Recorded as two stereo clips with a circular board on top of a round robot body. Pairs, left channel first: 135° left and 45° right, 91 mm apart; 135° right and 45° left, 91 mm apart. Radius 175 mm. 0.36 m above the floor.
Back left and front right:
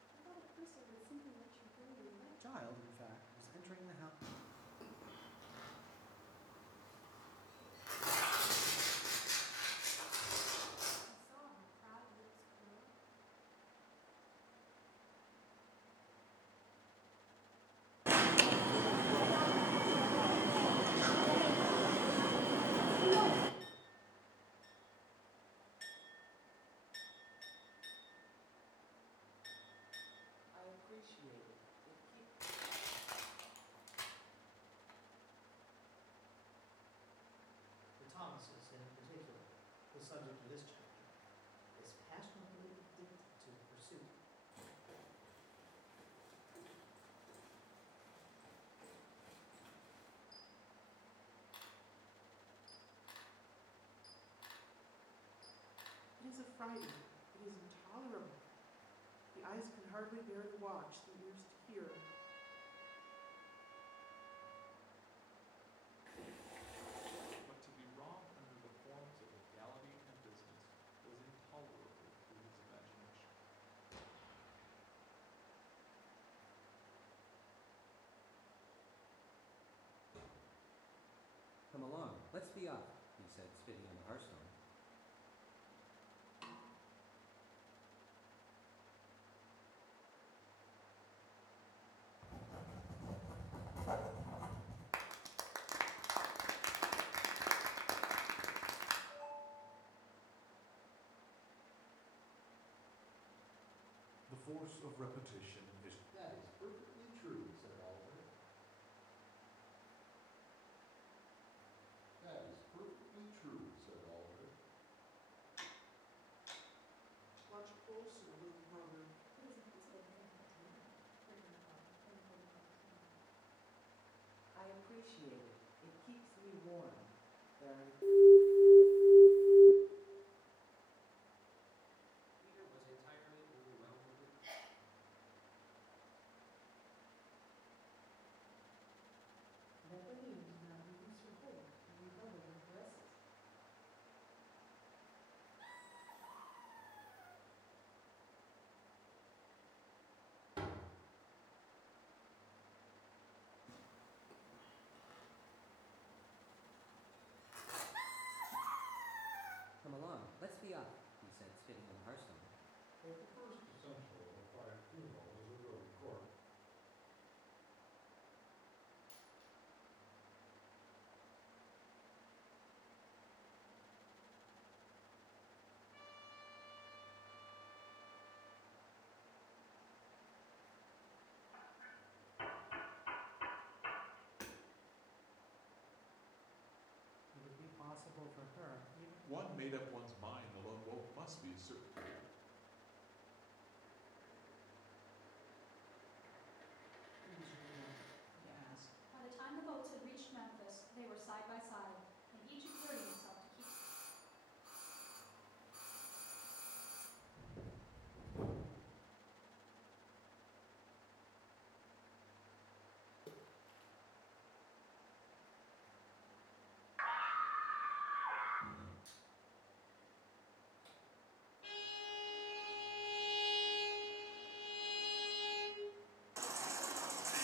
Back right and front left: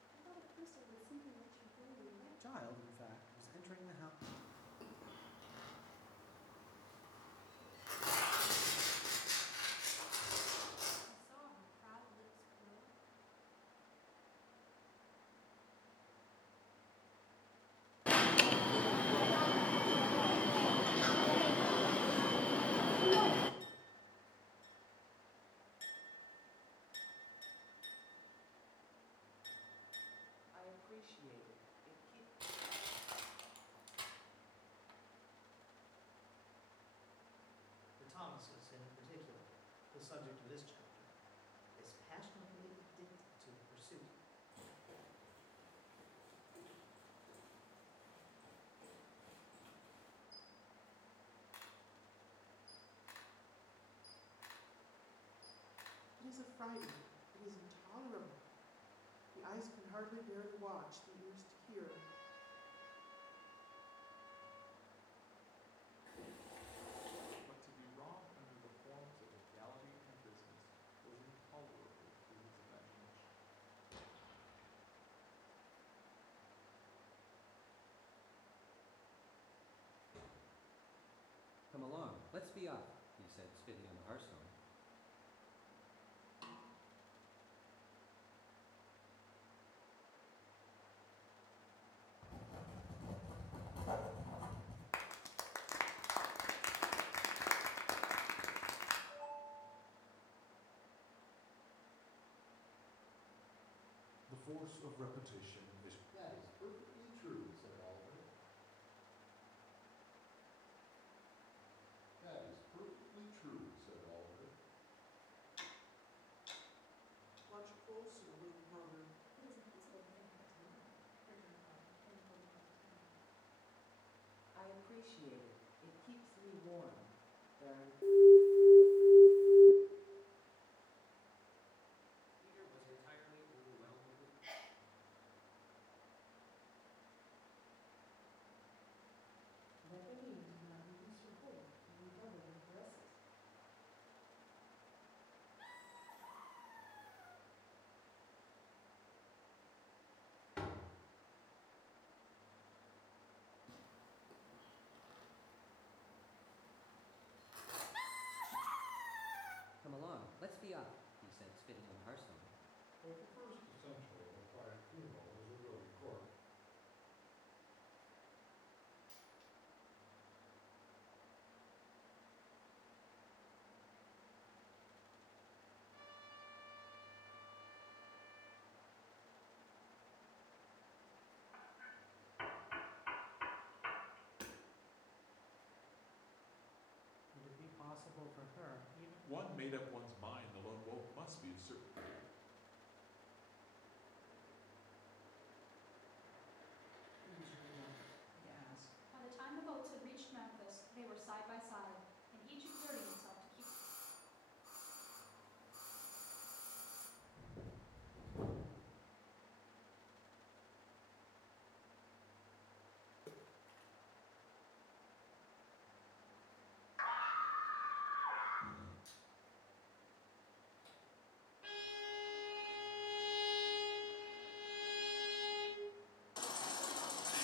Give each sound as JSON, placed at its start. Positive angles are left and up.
{"t": 0.1, "sound": "a woman speaking", "azimuth_deg": -10, "distance_m": 1.9}
{"t": 2.4, "sound": "a man speaking", "azimuth_deg": -90, "distance_m": 0.9}
{"t": 4.2, "sound": "tearing paper", "azimuth_deg": 180, "distance_m": 1.5}
{"t": 11.1, "sound": "a woman speaking", "azimuth_deg": -60, "distance_m": 1.5}
{"t": 18.1, "sound": "an alarm", "azimuth_deg": -75, "distance_m": 0.6}
{"t": 23.6, "sound": "a clink", "azimuth_deg": -145, "distance_m": 2.5}
{"t": 30.5, "sound": "a woman speaking", "azimuth_deg": -30, "distance_m": 1.3}
{"t": 32.4, "sound": "crushing", "azimuth_deg": 75, "distance_m": 0.8}
{"t": 38.0, "sound": "a man speaking", "azimuth_deg": -35, "distance_m": 2.0}
{"t": 44.5, "sound": "a rattle", "azimuth_deg": 40, "distance_m": 1.8}
{"t": 50.3, "sound": "a camera shutter", "azimuth_deg": 165, "distance_m": 0.8}
{"t": 56.2, "sound": "a woman speaking", "azimuth_deg": 15, "distance_m": 1.1}
{"t": 61.9, "sound": "a trumpet", "azimuth_deg": -95, "distance_m": 4.0}
{"t": 66.1, "sound": "boiling", "azimuth_deg": -125, "distance_m": 1.7}
{"t": 67.5, "sound": "a man speaking", "azimuth_deg": -145, "distance_m": 1.3}
{"t": 73.9, "sound": "an explosion", "azimuth_deg": -175, "distance_m": 0.9}
{"t": 80.1, "sound": "a thud", "azimuth_deg": -35, "distance_m": 3.0}
{"t": 81.7, "sound": "a man speaking", "azimuth_deg": 105, "distance_m": 0.8}
{"t": 86.4, "sound": "a snare drum", "azimuth_deg": 35, "distance_m": 1.1}
{"t": 92.2, "sound": "writing", "azimuth_deg": -170, "distance_m": 0.8}
{"t": 94.9, "sound": "a clap", "azimuth_deg": -85, "distance_m": 0.8}
{"t": 99.1, "sound": "a ringtone", "azimuth_deg": -35, "distance_m": 3.5}
{"t": 104.3, "sound": "a man speaking", "azimuth_deg": 20, "distance_m": 1.3}
{"t": 106.1, "sound": "a man speaking", "azimuth_deg": -95, "distance_m": 2.0}
{"t": 112.2, "sound": "a man speaking", "azimuth_deg": -85, "distance_m": 3.0}
{"t": 115.6, "sound": "ticking", "azimuth_deg": -165, "distance_m": 0.9}
{"t": 117.5, "sound": "a woman speaking", "azimuth_deg": -5, "distance_m": 1.5}
{"t": 119.4, "sound": "a woman speaking", "azimuth_deg": -80, "distance_m": 2.5}
{"t": 124.5, "sound": "a woman speaking", "azimuth_deg": -175, "distance_m": 1.2}
{"t": 128.0, "sound": "an alarm", "azimuth_deg": -175, "distance_m": 0.6}
{"t": 132.4, "sound": "a man speaking", "azimuth_deg": -15, "distance_m": 1.7}
{"t": 134.4, "sound": "a sneeze", "azimuth_deg": -30, "distance_m": 1.7}
{"t": 139.8, "sound": "a woman speaking", "azimuth_deg": -155, "distance_m": 2.0}
{"t": 145.6, "sound": "laughter", "azimuth_deg": -55, "distance_m": 2.0}
{"t": 150.6, "sound": "a door slam", "azimuth_deg": -55, "distance_m": 1.5}
{"t": 153.7, "sound": "tearing paper", "azimuth_deg": 75, "distance_m": 1.2}
{"t": 157.9, "sound": "laughter", "azimuth_deg": -50, "distance_m": 1.0}
{"t": 159.8, "sound": "a man speaking", "azimuth_deg": -20, "distance_m": 0.8}
{"t": 163.0, "sound": "a man speaking", "azimuth_deg": -70, "distance_m": 1.8}
{"t": 169.1, "sound": "a dropped coin", "azimuth_deg": 125, "distance_m": 1.7}
{"t": 175.9, "sound": "a trumpet", "azimuth_deg": 60, "distance_m": 1.8}
{"t": 181.5, "sound": "hammering", "azimuth_deg": 140, "distance_m": 2.0}
{"t": 184.4, "sound": "hammering", "azimuth_deg": 80, "distance_m": 0.8}
{"t": 187.3, "sound": "a man speaking", "azimuth_deg": -65, "distance_m": 1.0}
{"t": 189.3, "sound": "a man speaking", "azimuth_deg": -80, "distance_m": 1.3}
{"t": 192.0, "sound": "a dropped coin", "azimuth_deg": 50, "distance_m": 1.5}
{"t": 197.2, "sound": "a woman speaking", "azimuth_deg": -70, "distance_m": 2.5}
{"t": 199.1, "sound": "a woman speaking", "azimuth_deg": 120, "distance_m": 1.9}
{"t": 202.7, "sound": "a doorbell", "azimuth_deg": -115, "distance_m": 1.9}
{"t": 207.2, "sound": "breathing", "azimuth_deg": 180, "distance_m": 2.5}
{"t": 213.3, "sound": "a splash", "azimuth_deg": 160, "distance_m": 0.7}
{"t": 217.0, "sound": "a scream", "azimuth_deg": -115, "distance_m": 1.1}
{"t": 219.1, "sound": "a squeak", "azimuth_deg": -85, "distance_m": 3.0}
{"t": 221.6, "sound": "a violin", "azimuth_deg": 120, "distance_m": 0.6}
{"t": 226.4, "sound": "a baby crying", "azimuth_deg": -100, "distance_m": 0.5}